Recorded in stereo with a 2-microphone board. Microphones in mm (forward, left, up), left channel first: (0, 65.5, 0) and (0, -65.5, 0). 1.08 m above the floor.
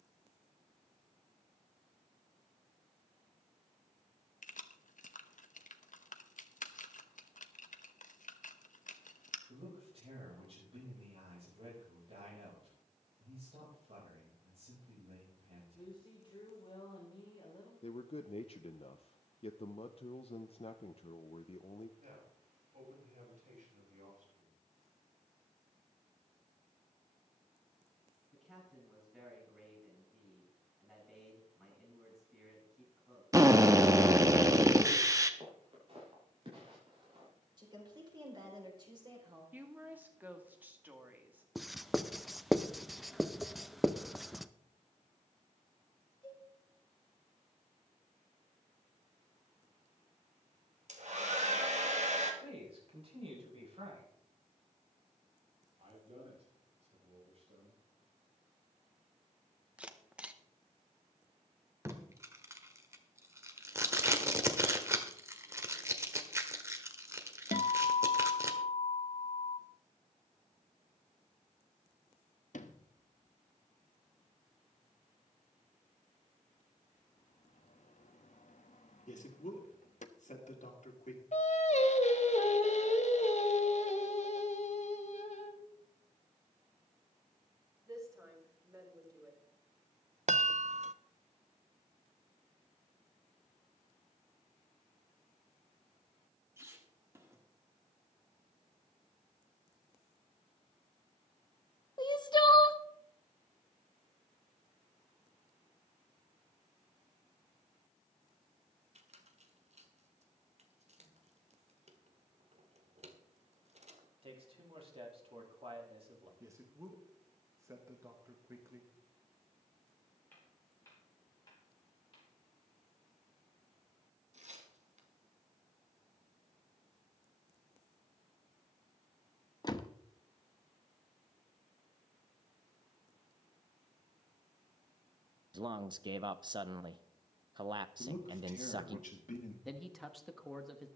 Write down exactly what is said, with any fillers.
The look of terror which had been in the eyes of Redcoat died out, and he stopped fluttering and simply lay panting. Lucy, Drew, Will, and me a little... They were good-natured enough, yet the mud turtles and the snapping turtle were the only... Now, open the habitation of the offspring. The captain was very grave indeed, and I bade my inward spirit keep close. To completely abandon her Tuesday at home. Humorous ghost stories. Please, continue to be frank. I've done it, said Wolverstone. Yes, it would, said the doctor quickly. This time, men would do it. Please don't! Takes two more steps toward quietness of life. Yes, it would, said the doctor quickly. His lungs gave up suddenly, collapsing and then sucking. Then he touched the cords of his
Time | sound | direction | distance
4.4 | keys jangling | 80° left | 0.9 m
9.5 | a man speaking | 50° right (ahead or behind) | 6.5 m
15.7 | a woman speaking | 35° left (ahead or behind) | 3 m
17.8 | a man speaking | 50° left (ahead or behind) | 0.6 m
22.0 | a man speaking | 85° right | 8 m
28.3 | a man speaking | centre (ahead or behind) | 8.5 m
33.3 | a drill | 25° right (ahead or behind) | 1.0 m
35.4 | footsteps | 50° right (ahead or behind) | 7 m
37.6 | a woman speaking | 35° right (ahead or behind) | 4.5 m
39.5 | a woman speaking | 15° right (ahead or behind) | 2 m
41.5 | writing | centre (ahead or behind) | 0.5 m
46.2 | a cowbell | 40° left (ahead or behind) | 6 m
50.9 | a hair dryer | 65° right (ahead or behind) | 2 m
52.4 | a man speaking | 50° right (ahead or behind) | 6 m
55.8 | a man speaking | 50° right (ahead or behind) | 6.5 m
59.8 | a camera shutter | 10° right (ahead or behind) | 1.0 m
61.9 | tape being pulled | 20° right (ahead or behind) | 1.3 m
67.5 | a guitar | 85° left | 0.6 m
72.5 | a sliding door | 70° left (ahead or behind) | 0.9 m
79.1 | a man speaking | 65° left (ahead or behind) | 2.5 m
81.3 | singing | 60° left (ahead or behind) | 1.6 m
87.9 | a woman speaking | 25° right (ahead or behind) | 5.5 m
90.3 | a chime | 60° right (ahead or behind) | 0.5 m
96.6 | a squeak | 20° right (ahead or behind) | 1.9 m
102.0 | crying | 35° left (ahead or behind) | 0.6 m
109.0 | a squeak | 60° right (ahead or behind) | 1.5 m
114.2 | a man speaking | 45° right (ahead or behind) | 3 m
116.4 | a man speaking | 25° right (ahead or behind) | 1.6 m
120.3 | footsteps | 15° left (ahead or behind) | 4 m
124.3 | tearing paper | 65° right (ahead or behind) | 2.5 m
129.6 | a door slam | 30° left (ahead or behind) | 0.7 m
135.5 | a man speaking | 35° right (ahead or behind) | 0.5 m
138.0 | a man speaking | 85° left | 1.5 m
139.7 | a man speaking | centre (ahead or behind) | 1.1 m